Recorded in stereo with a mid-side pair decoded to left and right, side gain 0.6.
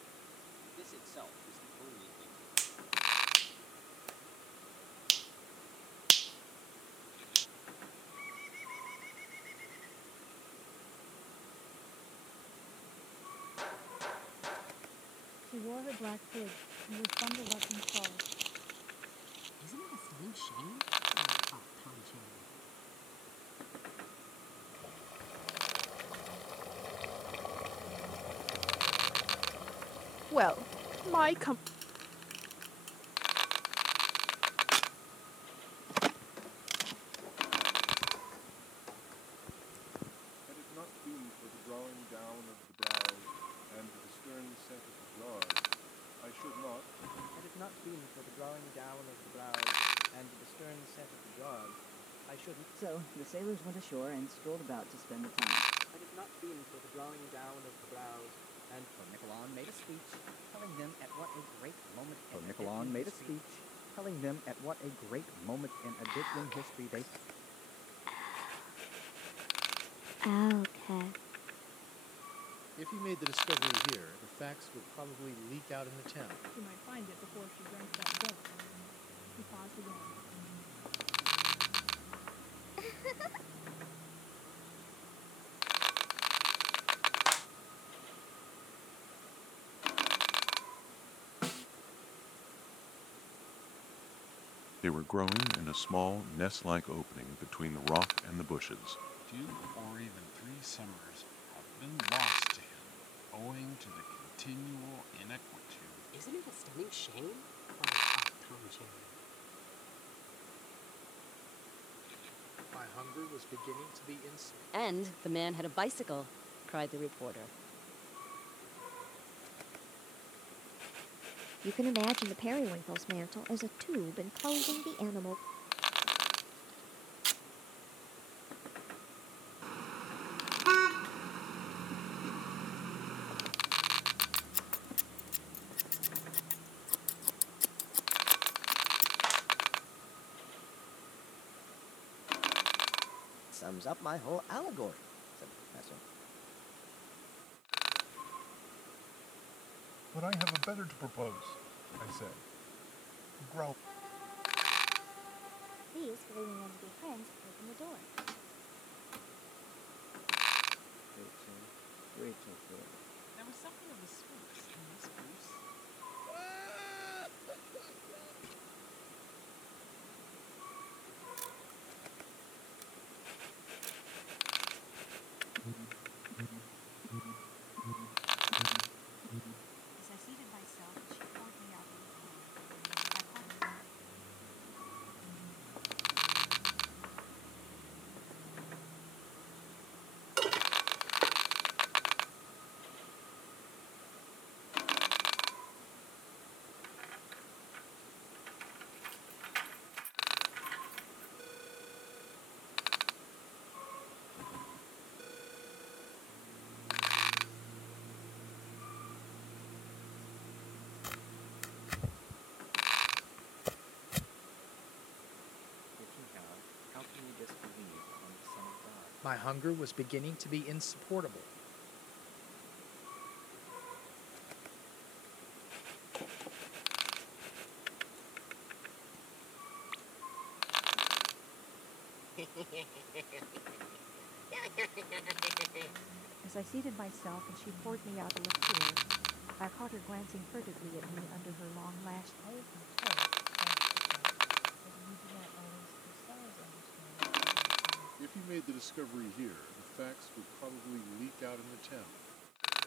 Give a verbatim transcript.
This itself is the only thing. She wore her black wig and was bundled up in shawls. Isn't it a stunning shame? Oh, Tom Cherry. Well, my com- Had it not been for the drawing down of the brows and the stern set of the jaws, I should not. Had it not been for the drawing down of the brows and the stern set of the jaws, I shouldn't. So the sailors went ashore and strolled about to spend the time. Had it not been for the drawing down of the brows, and Cornicolon made a speech, telling them at what a great moment. Cornicolon made a speech, telling them at what a great moment in Adityan history they. Okay. If he made the discovery here, the facts would probably leak out in the town. She might find it before she drank that book. He paused again. They were growing in a small, nest-like opening between the rock and the bushes. Two or even three summers have been lost to him, owing to the continual inquietude. Isn't it a stunning shame? Oh, Tom Cherry. My hunger was beginning to be instant. And the man had a bicycle, cried the reporter. You can imagine the periwinkle's mantle as a tube enclosing the animal. Sums up my whole allegory, said the professor. But I have a better to propose, I said. Growl. These, believing them to be friends, opened the door. Rachel, Rachel, Rachel. There was something of the Sphinx in this Bruce. My hunger was beginning to be insupportable. As I seated myself and she poured me out a liqueur, I caught her glancing furtively at me under her long lashed eyes and toes. If he made the discovery here, the facts would probably leak out in the town.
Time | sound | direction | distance
0.8 | a man speaking | 15° right | ?
2.6 | a finger snap | 35° right | ?
8.0 | a bird | straight ahead | ?
13.6 | a gunshot | 5° left | ?
15.5 | a woman speaking | 5° right | ?
17.2 | crumpling | 25° right | ?
19.6 | a woman speaking | 25° left | ?
24.7 | boiling | 35° left | ?
30.3 | a woman speaking | 5° left | ?
31.7 | crushing | 10° right | ?
34.7 | a crack | 25° right | ?
36.2 | a squeak | 30° left | ?
40.5 | a man speaking | 5° left | ?
47.4 | a man speaking | 45° left | ?
52.8 | a man speaking | 20° right | ?
55.9 | a man speaking | 5° left | ?
59.0 | a man speaking | 65° right | ?
62.3 | a man speaking | 35° left | ?
66.0 | whispering | 60° left | ?
72.8 | a man speaking | 10° right | ?
76.5 | a woman speaking | 25° left | ?
82.8 | a giggle | 50° left | ?
87.2 | a clap | 15° left | ?
91.4 | a snare drum | 5° left | ?
94.8 | a man speaking | 25° left | ?
99.3 | a man speaking | 40° left | ?
106.1 | a woman speaking | 55° left | ?
112.7 | a man speaking | 20° right | ?
114.7 | a woman speaking | straight ahead | ?
121.6 | a woman speaking | 15° right | ?
124.4 | tape being pulled | 55° right | ?
129.6 | a car horn | 50° right | ?
134.2 | scissors | 45° left | ?
139.2 | a clap | 10° right | ?
143.5 | a man speaking | 45° left | ?
150.1 | a man speaking | 5° left | ?
153.8 | a violin | 20° left | ?
155.9 | a woman speaking | 10° right | ?
158.2 | a cupboard door | 40° right | ?
161.2 | a woman speaking | 50° left | ?
163.4 | a woman speaking | 45° left | ?
166.3 | crying | 5° left | ?
168.4 | a splash | 50° left | ?
171.4 | a camera shutter | 40° right | ?
175.6 | an alarm | 5° right | ?
180.0 | a woman speaking | 50° left | ?
183.6 | a clap | 25° left | ?
190.4 | dishes clattering | 45° right | ?
196.8 | keys jangling | 40° right | ?
201.4 | a phone ringing | 35° right | ?
206.3 | a microwave | 40° right | ?
211.0 | tearing paper | 10° left | ?
216.0 | a man speaking | 70° right | ?
219.2 | a man speaking | 60° left | ?
226.2 | a crack | 5° left | ?
232.4 | laughter | 15° left | ?
236.4 | a woman speaking | 5° right | ?
242.4 | a woman speaking | 35° left | ?
248.2 | a man speaking | 55° right | ?